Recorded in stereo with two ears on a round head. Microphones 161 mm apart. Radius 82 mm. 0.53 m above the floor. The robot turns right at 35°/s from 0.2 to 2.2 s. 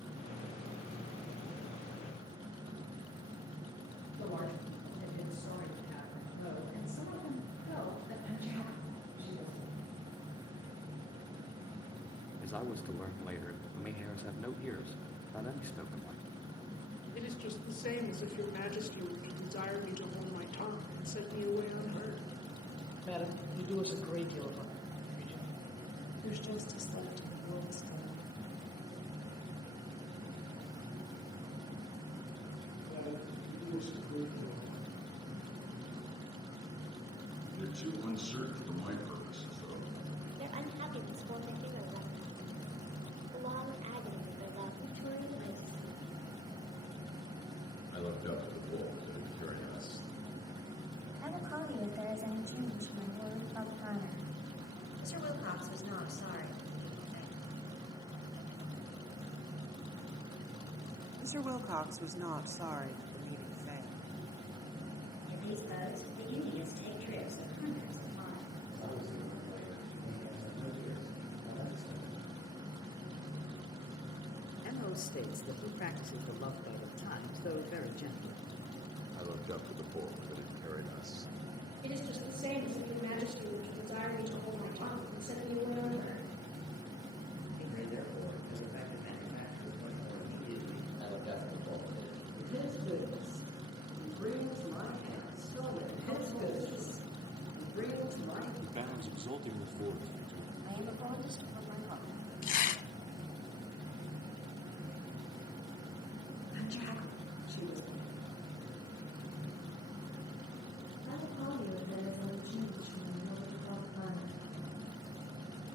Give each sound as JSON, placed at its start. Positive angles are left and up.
{"t": 4.2, "sound": "a woman speaking", "side_deg": 75, "distance_m": 10.0}
{"t": 8.2, "sound": "a woman speaking", "side_deg": -10, "distance_m": 3.5}
{"t": 12.4, "sound": "a man speaking", "side_deg": 10, "distance_m": 1.3}
{"t": 17.1, "sound": "a woman speaking", "side_deg": 50, "distance_m": 1.9}
{"t": 23.0, "sound": "a man speaking", "side_deg": 10, "distance_m": 2.5}
{"t": 26.2, "sound": "a woman speaking", "side_deg": 70, "distance_m": 3.0}
{"t": 32.9, "sound": "a man speaking", "side_deg": 45, "distance_m": 9.0}
{"t": 37.5, "sound": "a man speaking", "side_deg": 5, "distance_m": 5.0}
{"t": 40.4, "sound": "a woman speaking", "side_deg": -40, "distance_m": 1.9}
{"t": 44.8, "sound": "a woman speaking", "side_deg": 70, "distance_m": 9.0}
{"t": 47.9, "sound": "a man speaking", "side_deg": 30, "distance_m": 6.5}
{"t": 51.2, "sound": "a woman speaking", "side_deg": -15, "distance_m": 3.0}
{"t": 55.0, "sound": "a woman speaking", "side_deg": 65, "distance_m": 3.0}
{"t": 61.2, "sound": "a woman speaking", "side_deg": -15, "distance_m": 0.7}
{"t": 65.3, "sound": "a woman speaking", "side_deg": 65, "distance_m": 7.0}
{"t": 68.7, "sound": "a man speaking", "side_deg": 20, "distance_m": 9.0}
{"t": 74.6, "sound": "a man speaking", "side_deg": 50, "distance_m": 1.4}
{"t": 79.2, "sound": "a man speaking", "side_deg": -25, "distance_m": 1.0}
{"t": 81.8, "sound": "a woman speaking", "side_deg": -30, "distance_m": 7.5}
{"t": 87.6, "sound": "a man speaking", "side_deg": 50, "distance_m": 9.0}
{"t": 91.0, "sound": "a man speaking", "side_deg": 30, "distance_m": 9.5}
{"t": 92.3, "sound": "a man speaking", "side_deg": 0, "distance_m": 5.0}
{"t": 95.9, "sound": "a man speaking", "side_deg": 55, "distance_m": 7.5}
{"t": 98.6, "sound": "a man speaking", "side_deg": -35, "distance_m": 1.4}
{"t": 100.7, "sound": "a woman speaking", "side_deg": -30, "distance_m": 2.5}
{"t": 102.4, "sound": "tearing paper", "side_deg": 50, "distance_m": 0.6}
{"t": 106.5, "sound": "a woman speaking", "side_deg": 70, "distance_m": 5.0}
{"t": 111.0, "sound": "a woman speaking", "side_deg": 50, "distance_m": 8.0}